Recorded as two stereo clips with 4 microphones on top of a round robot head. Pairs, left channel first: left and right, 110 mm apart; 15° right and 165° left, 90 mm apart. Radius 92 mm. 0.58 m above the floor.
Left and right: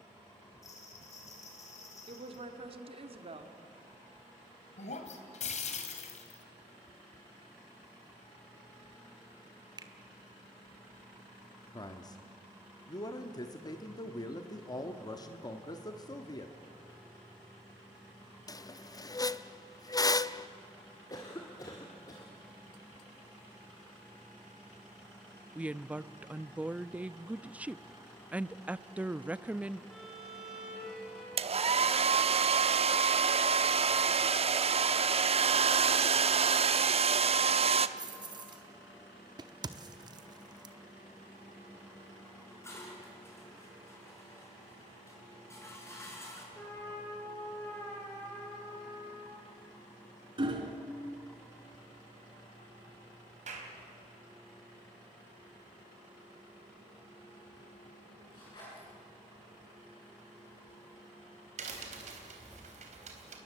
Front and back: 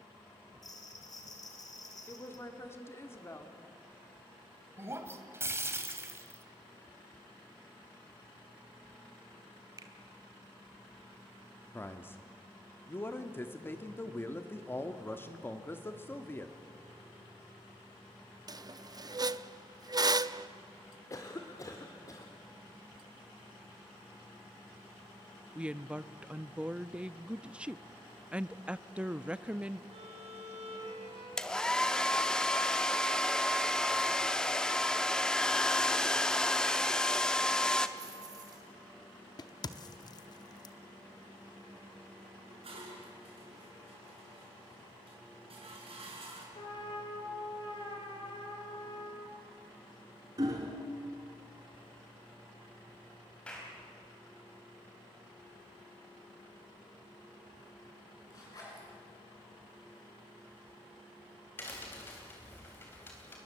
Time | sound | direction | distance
0.6 | a bell | 30° left | 3 m
2.1 | a woman speaking | 75° right | 1.8 m
4.8 | breaking glass | 105° left | 2 m
9.8 | a finger snap | 140° right | 1.4 m
11.7 | a man speaking | 45° left | 1.3 m
18.5 | a squeak | 140° left | 0.7 m
21.1 | a cough | 35° left | 2 m
25.6 | a woman speaking | 140° right | 0.6 m
29.9 | a violin | straight behind | 4 m
31.4 | a hair dryer | 95° right | 0.8 m
38.0 | keys jangling | 140° right | 3 m
39.4 | a crack | 45° right | 0.9 m
42.5 | dishes clattering | 155° left | 5 m
46.5 | a trumpet | 15° left | 4 m
50.4 | hammering | 135° right | 2.5 m
53.5 | a clap | 95° right | 4 m
58.3 | a zipper | 35° left | 9 m
61.6 | a crack | 85° right | 3.5 m